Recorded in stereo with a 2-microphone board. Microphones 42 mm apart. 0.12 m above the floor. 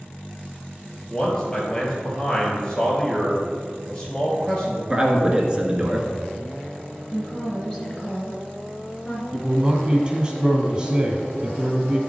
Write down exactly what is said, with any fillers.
Once I glanced behind and saw the Earth, a small crescent "For I will moon. quit it," said the dwarf. "You called and called, but" "It will not be too strong to say that there will be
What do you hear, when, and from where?
1.1 s a man speaking: 15° left (ahead or behind), 3 m
4.9 s a man speaking: 25° right (ahead or behind), 1.5 m
7.1 s a woman speaking: 20° left (ahead or behind), 1.5 m
9.3 s a man speaking: 20° right (ahead or behind), 2 m